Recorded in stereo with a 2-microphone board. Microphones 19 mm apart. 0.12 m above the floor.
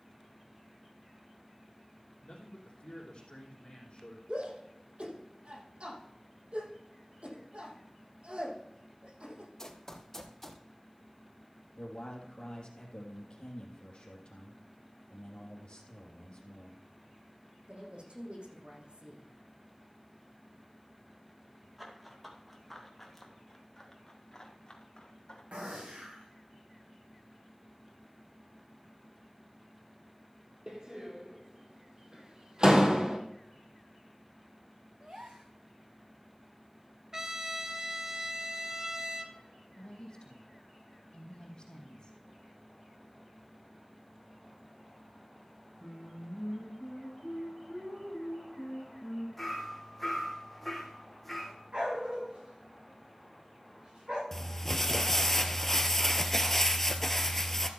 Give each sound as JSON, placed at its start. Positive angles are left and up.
{"t": 2.2, "sound": "a man speaking", "side_deg": 50, "distance_m": 4.5}
{"t": 4.3, "sound": "a shout", "side_deg": -70, "distance_m": 5.0}
{"t": 9.6, "sound": "running footsteps", "side_deg": 30, "distance_m": 2.5}
{"t": 11.8, "sound": "a man speaking", "side_deg": 45, "distance_m": 2.5}
{"t": 17.7, "sound": "a woman speaking", "side_deg": -65, "distance_m": 6.0}
{"t": 21.8, "sound": "running footsteps", "side_deg": -10, "distance_m": 4.0}
{"t": 25.5, "sound": "a gunshot", "side_deg": -80, "distance_m": 5.0}
{"t": 30.7, "sound": "a door slam", "side_deg": -40, "distance_m": 2.5}
{"t": 35.0, "sound": "a gasp", "side_deg": -55, "distance_m": 2.5}
{"t": 37.1, "sound": "a trumpet", "side_deg": -30, "distance_m": 1.2}
{"t": 39.8, "sound": "a woman speaking", "side_deg": 40, "distance_m": 4.5}
{"t": 45.8, "sound": "singing", "side_deg": -30, "distance_m": 6.5}
{"t": 49.4, "sound": "hammering", "side_deg": 5, "distance_m": 3.5}
{"t": 51.7, "sound": "a dog barking", "side_deg": -45, "distance_m": 5.5}
{"t": 54.3, "sound": "crumpling", "side_deg": 20, "distance_m": 1.1}